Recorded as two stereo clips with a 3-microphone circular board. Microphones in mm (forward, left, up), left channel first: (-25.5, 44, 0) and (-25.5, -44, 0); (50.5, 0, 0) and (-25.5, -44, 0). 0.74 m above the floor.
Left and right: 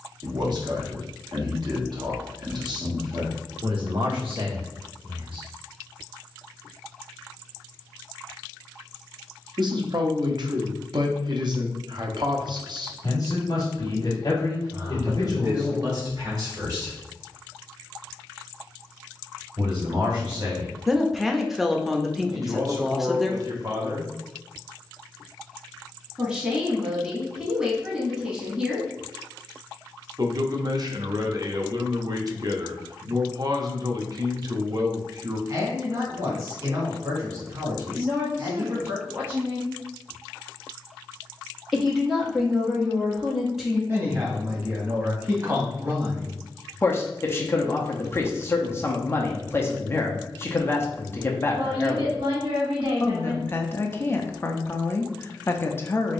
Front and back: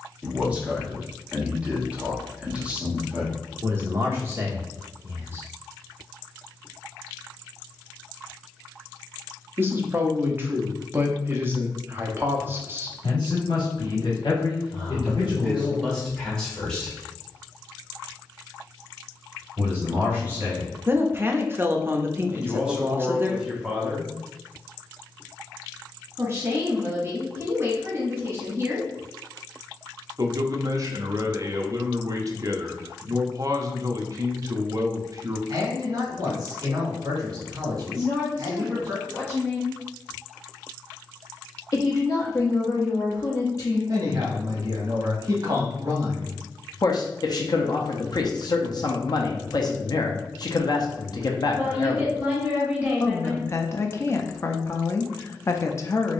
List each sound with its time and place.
0.2 s a man speaking: 80° right, 1.1 m
3.6 s a man speaking: 90° right, 1.4 m
9.6 s a man speaking: 90° right, 0.8 m
13.0 s a man speaking: 50° left, 1.6 m
14.7 s a man speaking: 55° right, 1.9 m
19.6 s a man speaking: 90° right, 1.8 m
20.9 s a woman speaking: 175° right, 0.5 m
22.3 s a man speaking: 80° right, 1.1 m
26.2 s a woman speaking: 160° right, 1.2 m
30.2 s a man speaking: 115° right, 0.7 m
35.5 s a man speaking: 120° right, 1.7 m
38.0 s a woman speaking: 35° right, 0.8 m
41.7 s a woman speaking: 5° right, 1.4 m
43.9 s a man speaking: 130° right, 1.2 m
46.8 s a man speaking: 35° left, 0.7 m
51.5 s a woman speaking: 75° right, 1.7 m
53.0 s a woman speaking: 50° left, 0.5 m